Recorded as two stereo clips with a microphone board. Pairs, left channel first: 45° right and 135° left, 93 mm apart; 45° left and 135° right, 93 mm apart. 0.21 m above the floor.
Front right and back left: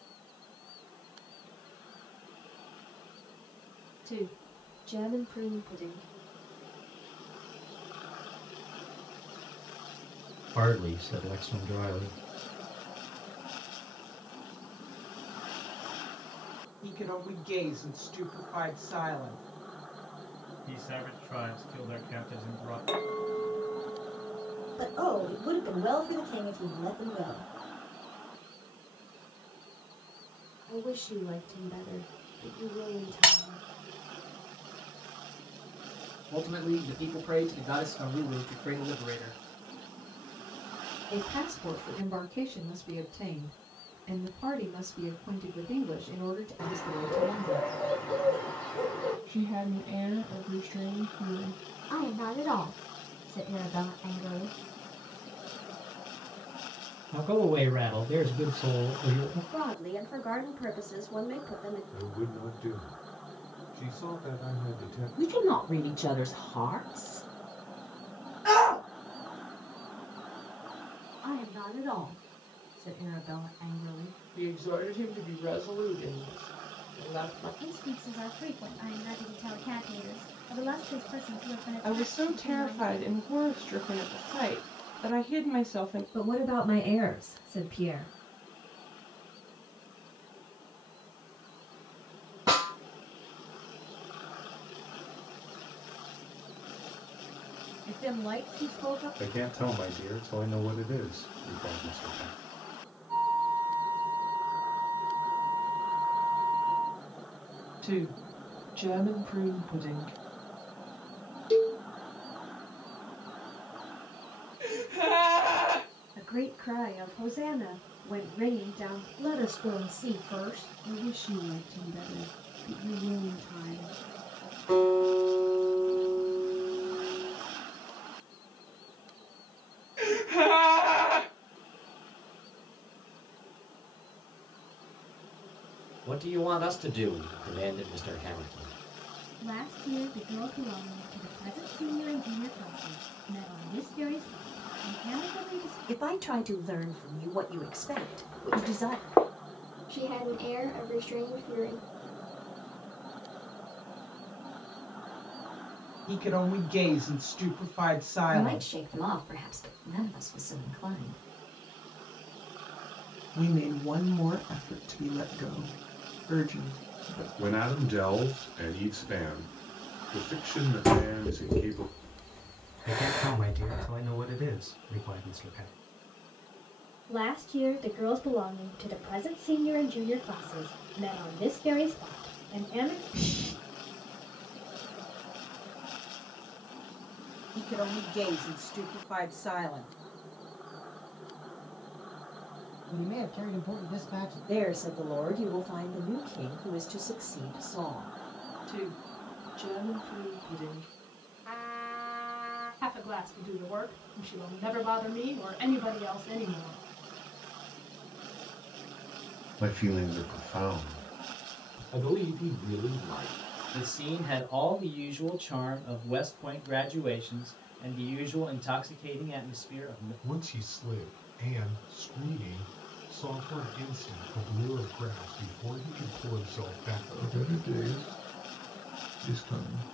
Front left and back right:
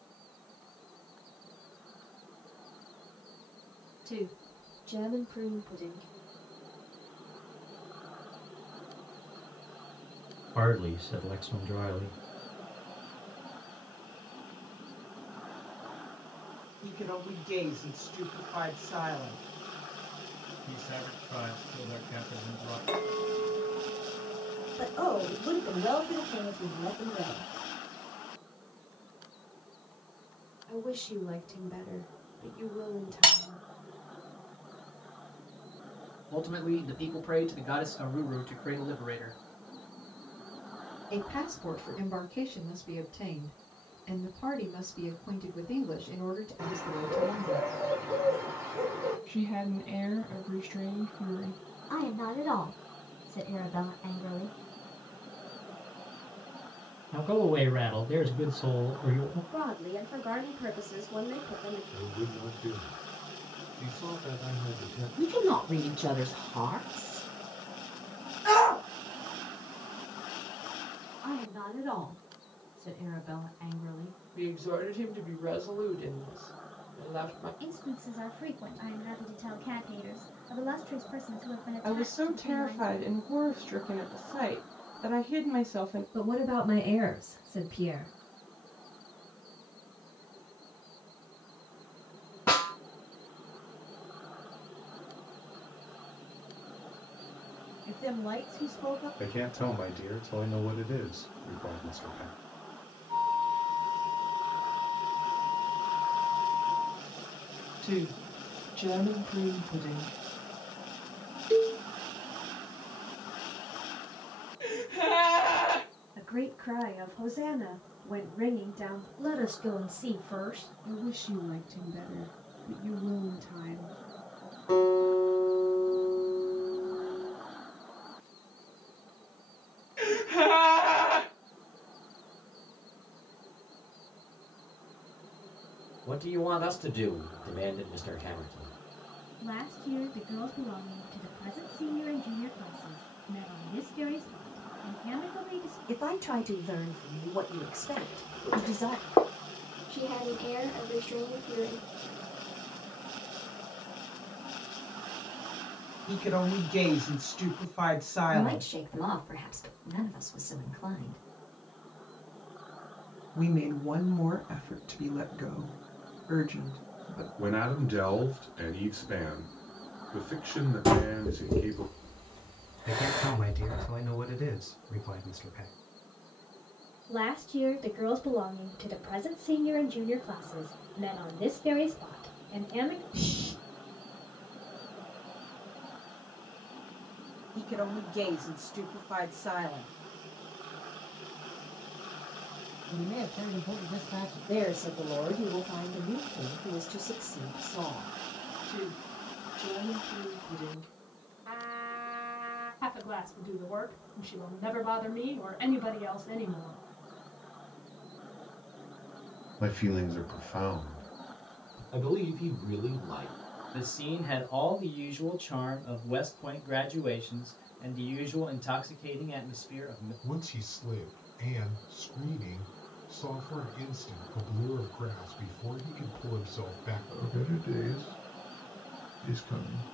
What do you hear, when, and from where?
4.0 s a woman speaking: 60° right, 1.5 m; by 6.1 s 155° right, 2.0 m
10.6 s a man speaking: 145° left, 1.3 m
16.8 s a woman speaking: 160° right, 1.3 m
20.7 s a man speaking: 65° left, 1.7 m
22.9 s a clink: 100° left, 0.9 m
24.8 s a woman speaking: 95° left, 1.8 m
30.7 s a woman speaking: 30° right, 1.0 m
33.2 s breaking glass: 150° right, 1.5 m
36.3 s a man speaking: 115° left, 1.7 m
41.1 s a woman speaking: 115° left, 1.6 m
46.6 s a bird: 110° right, 1.7 m
49.3 s a woman speaking: 135° left, 1.6 m
51.9 s a woman speaking: 5° left, 1.3 m
57.1 s a man speaking: 130° left, 1.6 m
59.5 s a woman speaking: 120° right, 1.6 m
61.9 s a man speaking: 80° right, 1.2 m
65.2 s a woman speaking: 70° right, 1.2 m
68.5 s a shout: 55° left, 1.5 m
71.2 s a woman speaking: 175° left, 1.3 m
74.3 s a woman speaking: 90° right, 1.6 m
77.6 s a woman speaking: 160° right, 1.0 m
81.8 s a woman speaking: 120° right, 1.2 m
86.1 s a woman speaking: 125° right, 1.6 m
92.5 s a snare drum: 105° left, 2 m
97.9 s a woman speaking: 70° left, 1.2 m
99.2 s a man speaking: 90° left, 1.6 m
103.1 s a flute: 155° right, 0.6 m
107.8 s a woman speaking: 95° left, 1.0 m
111.5 s a cowbell: 65° right, 0.7 m
114.6 s a gasp: 85° left, 1.4 m
116.2 s a woman speaking: 165° right, 1.1 m
119.2 s a woman speaking: 150° left, 1.7 m
120.8 s a woman speaking: 150° right, 2 m
124.7 s a guitar: 50° left, 1.7 m
130.0 s a gasp: 110° left, 1.5 m
136.1 s a man speaking: 55° left, 1.0 m
139.4 s a woman speaking: 100° left, 2 m
145.9 s a woman speaking: 60° left, 1.1 m
148.0 s footsteps: 45° left, 1.4 m; by 149.3 s 20° left, 0.6 m
149.9 s a woman speaking: 115° left, 1.9 m
156.1 s a woman speaking: 120° left, 1.6 m
158.3 s a woman speaking: 60° left, 1.7 m
163.3 s a woman speaking: 75° right, 1.8 m
167.4 s a man speaking: 125° right, 1.5 m
170.8 s breathing: 130° right, 1.1 m
172.9 s a man speaking: 60° left, 1.9 m
177.1 s a woman speaking: 160° right, 1.7 m
183.1 s breathing: 125° right, 0.6 m
187.6 s a woman speaking: 130° right, 1.5 m
192.9 s a man speaking: 10° right, 1.2 m
194.5 s a woman speaking: 65° left, 1.2 m
198.7 s a woman speaking: 60° left, 1.5 m
201.4 s a trumpet: 125° right, 1.4 m
202.8 s a woman speaking: 55° left, 2.0 m
209.6 s a man speaking: 90° left, 1.1 m
211.9 s a man speaking: 70° right, 1.3 m
213.7 s a man speaking: 85° left, 1.0 m
220.2 s a man speaking: 60° left, 2 m
227.1 s a man speaking: 10° left, 1.3 m